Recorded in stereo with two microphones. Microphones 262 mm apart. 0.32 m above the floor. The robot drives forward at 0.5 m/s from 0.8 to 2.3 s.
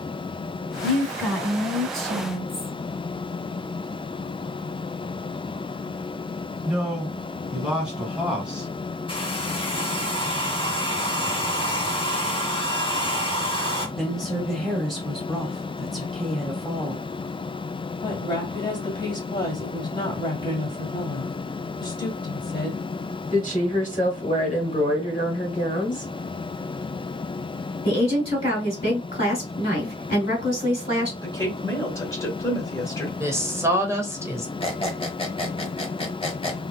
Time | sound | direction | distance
0.8 | a woman speaking | centre (ahead or behind) | 1.1 m
6.7 | a man speaking | 5° right (ahead or behind) | 1.9 m
9.1 | a hair dryer | 20° left (ahead or behind) | 0.9 m
14.0 | a woman speaking | centre (ahead or behind) | 1.4 m
18.0 | a woman speaking | 20° left (ahead or behind) | 1.5 m
23.3 | a woman speaking | 30° left (ahead or behind) | 1.4 m
27.9 | a woman speaking | 35° left (ahead or behind) | 1.5 m
31.2 | a woman speaking | 10° left (ahead or behind) | 1.3 m
33.2 | a woman speaking | 10° right (ahead or behind) | 0.9 m
34.6 | a squeak | 20° left (ahead or behind) | 0.9 m